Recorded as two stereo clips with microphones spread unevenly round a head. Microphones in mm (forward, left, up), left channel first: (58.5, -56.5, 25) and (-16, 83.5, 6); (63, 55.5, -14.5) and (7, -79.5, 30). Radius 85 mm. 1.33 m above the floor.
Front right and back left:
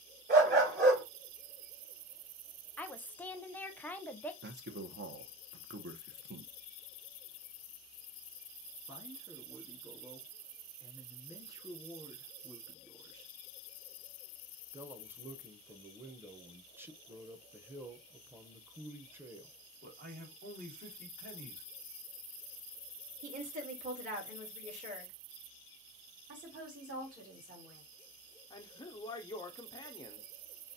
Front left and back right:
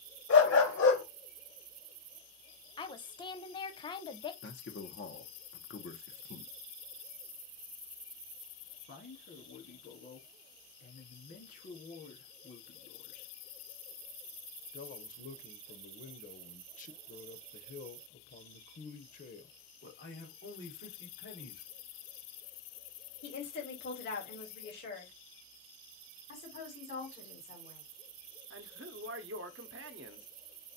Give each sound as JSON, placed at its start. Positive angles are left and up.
{"t": 0.3, "sound": "a dog barking", "azimuth_deg": 80, "distance_m": 3.0}
{"t": 2.8, "sound": "a woman speaking", "azimuth_deg": 20, "distance_m": 0.8}
{"t": 4.4, "sound": "a man speaking", "azimuth_deg": 100, "distance_m": 0.9}
{"t": 8.9, "sound": "a man speaking", "azimuth_deg": 45, "distance_m": 1.8}
{"t": 14.7, "sound": "a man speaking", "azimuth_deg": 45, "distance_m": 0.8}
{"t": 19.8, "sound": "a man speaking", "azimuth_deg": 90, "distance_m": 2.5}
{"t": 23.2, "sound": "a woman speaking", "azimuth_deg": 75, "distance_m": 2.5}
{"t": 26.3, "sound": "a woman speaking", "azimuth_deg": 85, "distance_m": 3.0}
{"t": 28.5, "sound": "a man speaking", "azimuth_deg": -130, "distance_m": 0.6}